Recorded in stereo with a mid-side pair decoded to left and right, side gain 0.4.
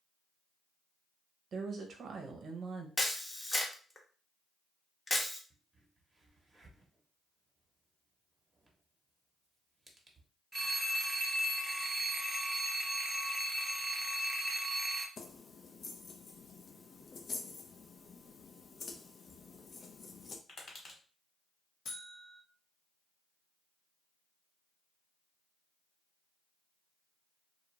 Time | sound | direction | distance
1.5 | a woman speaking | 60° right | 0.8 m
3.0 | a camera shutter | 20° left | 0.9 m
5.5 | a crack | 30° right | 1.0 m
10.5 | a phone ringing | 35° right | 0.7 m
15.2 | keys jangling | 50° left | 0.5 m
20.5 | tapping | 60° left | 1.5 m
21.9 | a buzzer | 60° left | 0.8 m